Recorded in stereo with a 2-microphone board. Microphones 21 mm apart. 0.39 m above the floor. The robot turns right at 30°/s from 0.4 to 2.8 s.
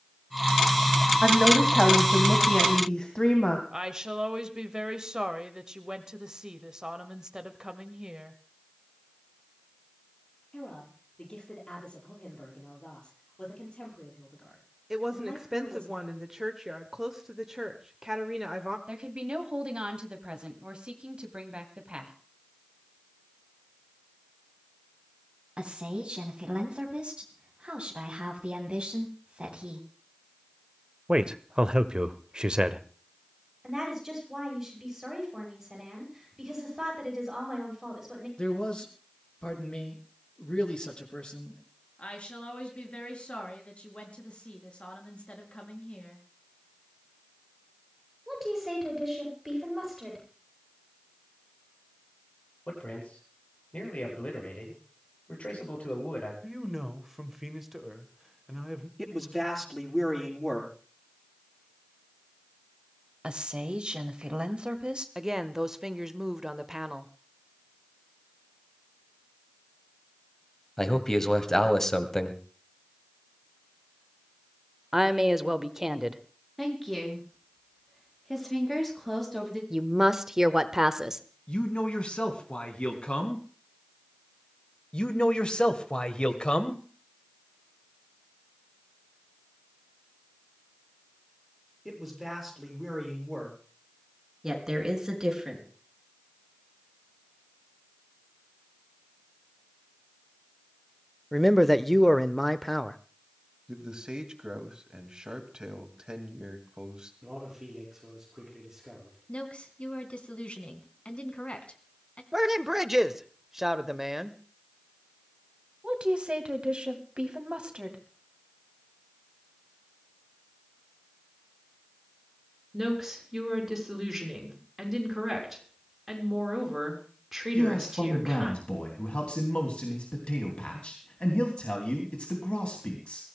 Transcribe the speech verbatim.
I've noticed how you've been looking at me these three months. I shall always be very sorry that you went to the sea this autumn instead of coming here. Hera, the gifted abbess of Hohenberg in Alsace, was a contemporary of Hildegard. It was an expensive one in the churchyard, close to the church. Katerina Ivan... There could be no holding on to the present, or seeking to bring back the past. A sage and a philanthropist? How should I have the ambition? Said he. Wait, I'll help you, she said. And that is just why you should be sorry for me, said Anne, because the thought that it is all my own fault is what makes... There was, pardon me, really such a person. I shall always be very sorry that you went to the sea this autumn instead of coming here. What do you say to a dish of beef and mustard? Footprints, nearly obliterated, were traceable to a wood I... You know, from Venus to Earth, and I have... It was vastly wearying work. A sage and a philanthropist? Again, those fingers moved on the panel. I hope he has left Alice something. I may as well be candid. Thank you. His fingers closed over the... You must hear what passes. You know yourself why he'll come. You know yourself why he'll come. It was vastly wearying work. Yet there is a difference. Remember that you are in my power. Did the sage grouse and sharp-tailed ten-year ghost... Not a Felix was quickly discovered. Noakes, you are disillusioning and incorrect. I... Burning bridges! Shouted the man. What do you say to a dish of beef and mustard? Noakes, you are disillusioning and incorrect, and moreover, traitorous to your kind. Boy who helps him most in his potato patch, and he'll tell you it's the grosbeaks.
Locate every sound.
1.2 s a woman speaking: 5° right, 2.5 m; by 3.6 s 45° left, 2.5 m
3.7 s a woman speaking: 35° right (ahead or behind), 1.5 m
10.5 s a woman speaking: 50° left (ahead or behind), 8 m
14.9 s a woman speaking: 20° right (ahead or behind), 1.4 m
18.9 s a woman speaking: 50° right (ahead or behind), 1.9 m
25.6 s a woman speaking: 55° right (ahead or behind), 2.5 m
31.1 s a man speaking: 45° right (ahead or behind), 1.0 m
33.6 s a woman speaking: 15° right (ahead or behind), 9.5 m
38.4 s a man speaking: 45° left (ahead or behind), 4.5 m
42.0 s a woman speaking: 65° left (ahead or behind), 5 m
48.3 s a woman speaking: 5° right (ahead or behind), 8.5 m
52.7 s a man speaking: 80° left, 9 m
56.4 s a man speaking: 10° right (ahead or behind), 1.8 m
59.0 s a man speaking: 5° left (ahead or behind), 6 m
63.2 s a woman speaking: 50° right (ahead or behind), 1.5 m
65.2 s a woman speaking: 25° right (ahead or behind), 1.1 m
70.8 s a man speaking: 20° left (ahead or behind), 1.8 m
74.9 s a woman speaking: 20° right (ahead or behind), 1.1 m
76.6 s a woman speaking: 5° left (ahead or behind), 5.5 m
79.7 s a woman speaking: 25° right (ahead or behind), 1.1 m
81.5 s a man speaking: 55° left (ahead or behind), 3.5 m
84.9 s a man speaking: 45° left (ahead or behind), 1.9 m
91.8 s a man speaking: centre (ahead or behind), 8 m
94.4 s a woman speaking: 25° right (ahead or behind), 4.5 m
101.3 s a man speaking: 5° left (ahead or behind), 0.8 m
103.7 s a man speaking: 40° right (ahead or behind), 3 m
107.2 s a man speaking: 20° right (ahead or behind), 7.5 m
109.3 s a woman speaking: 65° left (ahead or behind), 3 m
112.3 s a man speaking: 15° right (ahead or behind), 1.1 m
115.8 s a woman speaking: 55° right (ahead or behind), 2.5 m
122.7 s a woman speaking: 15° right (ahead or behind), 6 m
127.5 s a man speaking: 70° left (ahead or behind), 3.5 m